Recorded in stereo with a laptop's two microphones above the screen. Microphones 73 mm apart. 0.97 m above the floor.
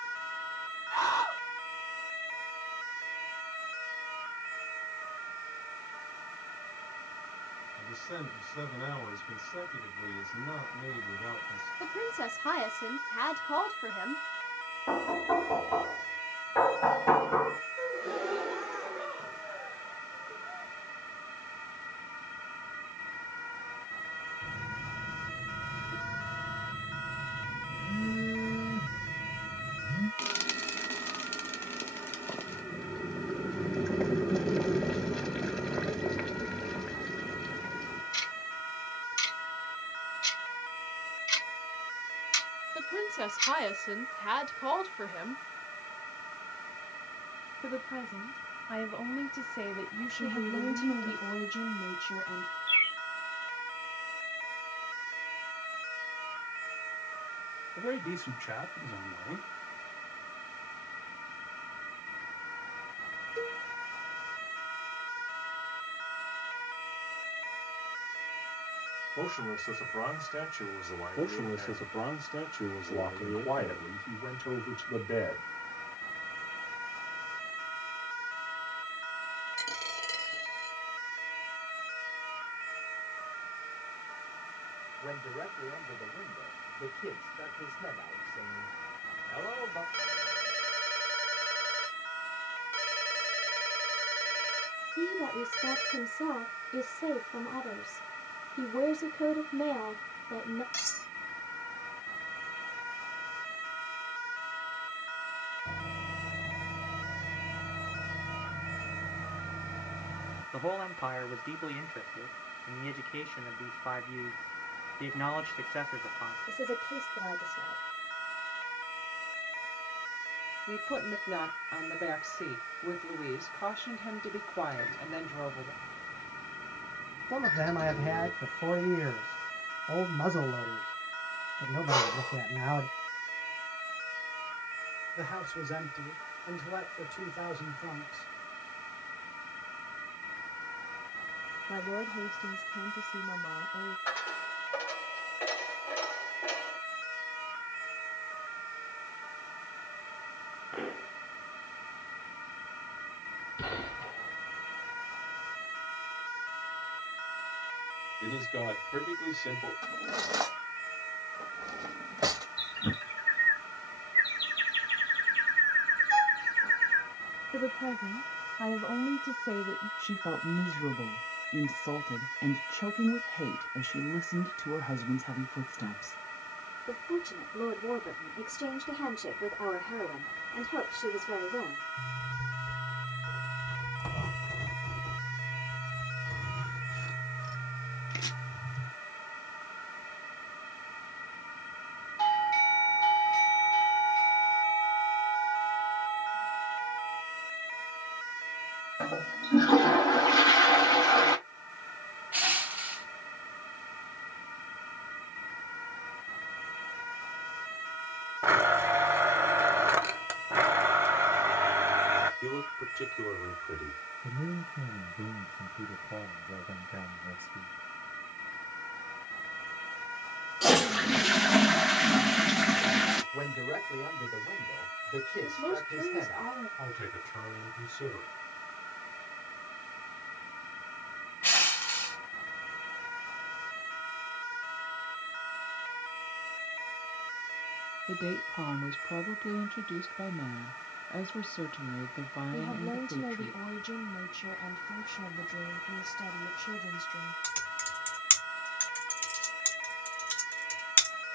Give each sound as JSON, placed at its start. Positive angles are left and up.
{"t": 0.9, "sound": "a scream", "side_deg": 65, "distance_m": 2.5}
{"t": 7.8, "sound": "a man speaking", "side_deg": 65, "distance_m": 3.0}
{"t": 11.8, "sound": "a woman speaking", "side_deg": 35, "distance_m": 0.8}
{"t": 14.9, "sound": "knocking", "side_deg": 40, "distance_m": 1.9}
{"t": 17.8, "sound": "a gasp", "side_deg": -10, "distance_m": 0.5}
{"t": 24.4, "sound": "a phone buzzing", "side_deg": 40, "distance_m": 2.5}
{"t": 30.2, "sound": "frying", "side_deg": 30, "distance_m": 0.6}
{"t": 32.5, "sound": "boiling", "side_deg": 10, "distance_m": 0.8}
{"t": 38.1, "sound": "ticking", "side_deg": 65, "distance_m": 3.0}
{"t": 42.8, "sound": "a woman speaking", "side_deg": -5, "distance_m": 0.7}
{"t": 47.6, "sound": "a woman speaking", "side_deg": 5, "distance_m": 0.7}
{"t": 50.2, "sound": "a woman speaking", "side_deg": 50, "distance_m": 1.9}
{"t": 52.7, "sound": "a bird", "side_deg": 70, "distance_m": 0.9}
{"t": 57.8, "sound": "a man speaking", "side_deg": 40, "distance_m": 1.3}
{"t": 63.4, "sound": "a cowbell", "side_deg": -50, "distance_m": 0.5}
{"t": 69.2, "sound": "a man speaking", "side_deg": 55, "distance_m": 2.0}
{"t": 71.2, "sound": "a man speaking", "side_deg": 65, "distance_m": 1.8}
{"t": 72.9, "sound": "a man speaking", "side_deg": 75, "distance_m": 1.9}
{"t": 79.6, "sound": "a dropped coin", "side_deg": 50, "distance_m": 1.4}
{"t": 85.0, "sound": "a man speaking", "side_deg": 30, "distance_m": 1.5}
{"t": 89.9, "sound": "a ringtone", "side_deg": 30, "distance_m": 1.3}
{"t": 95.0, "sound": "a woman speaking", "side_deg": 60, "distance_m": 1.7}
{"t": 100.7, "sound": "cutlery clinking", "side_deg": 30, "distance_m": 1.6}
{"t": 105.7, "sound": "a microwave", "side_deg": 55, "distance_m": 2.5}
{"t": 110.5, "sound": "a man speaking", "side_deg": 20, "distance_m": 1.4}
{"t": 116.5, "sound": "a woman speaking", "side_deg": 45, "distance_m": 1.8}
{"t": 120.7, "sound": "a woman speaking", "side_deg": 40, "distance_m": 1.6}
{"t": 124.7, "sound": "a microwave", "side_deg": 55, "distance_m": 2.5}
{"t": 127.3, "sound": "a man speaking", "side_deg": -30, "distance_m": 0.9}
{"t": 131.9, "sound": "breathing", "side_deg": 55, "distance_m": 0.8}
{"t": 135.2, "sound": "a man speaking", "side_deg": 60, "distance_m": 3.0}
{"t": 141.7, "sound": "a woman speaking", "side_deg": 65, "distance_m": 0.8}
{"t": 144.1, "sound": "a dropped coin", "side_deg": 30, "distance_m": 1.8}
{"t": 150.7, "sound": "a pop", "side_deg": 0, "distance_m": 0.6}
{"t": 153.6, "sound": "a gunshot", "side_deg": 50, "distance_m": 2.5}
{"t": 158.2, "sound": "a man speaking", "side_deg": 65, "distance_m": 2.5}
{"t": 159.8, "sound": "cutlery clinking", "side_deg": -60, "distance_m": 0.7}
{"t": 162.6, "sound": "a bird", "side_deg": 65, "distance_m": 2.5}
{"t": 166.1, "sound": "a violin", "side_deg": 60, "distance_m": 1.8}
{"t": 167.5, "sound": "a woman speaking", "side_deg": 60, "distance_m": 0.7}
{"t": 170.0, "sound": "a woman speaking", "side_deg": 35, "distance_m": 1.0}
{"t": 176.9, "sound": "a woman speaking", "side_deg": 65, "distance_m": 2.5}
{"t": 182.0, "sound": "a zipper", "side_deg": 60, "distance_m": 3.0}
{"t": 188.1, "sound": "chopping", "side_deg": 65, "distance_m": 0.8}
{"t": 192.2, "sound": "a doorbell", "side_deg": 55, "distance_m": 1.4}
{"t": 199.0, "sound": "a toilet flushing", "side_deg": 60, "distance_m": 1.3}
{"t": 202.3, "sound": "crushing", "side_deg": -25, "distance_m": 0.7}
{"t": 208.4, "sound": "a blender", "side_deg": -35, "distance_m": 0.6}
{"t": 212.4, "sound": "a man speaking", "side_deg": 60, "distance_m": 2.5}
{"t": 214.2, "sound": "a man speaking", "side_deg": -30, "distance_m": 0.7}
{"t": 220.6, "sound": "a toilet flushing", "side_deg": -5, "distance_m": 0.6}
{"t": 223.3, "sound": "a man speaking", "side_deg": 40, "distance_m": 2.5}
{"t": 225.4, "sound": "a woman speaking", "side_deg": 60, "distance_m": 3.0}
{"t": 226.8, "sound": "a man speaking", "side_deg": 35, "distance_m": 2.5}
{"t": 231.4, "sound": "crushing", "side_deg": 30, "distance_m": 0.8}
{"t": 238.1, "sound": "a woman speaking", "side_deg": 20, "distance_m": 1.0}
{"t": 242.5, "sound": "a woman speaking", "side_deg": 70, "distance_m": 1.3}
{"t": 247.4, "sound": "typing on a keyboard", "side_deg": 25, "distance_m": 1.2}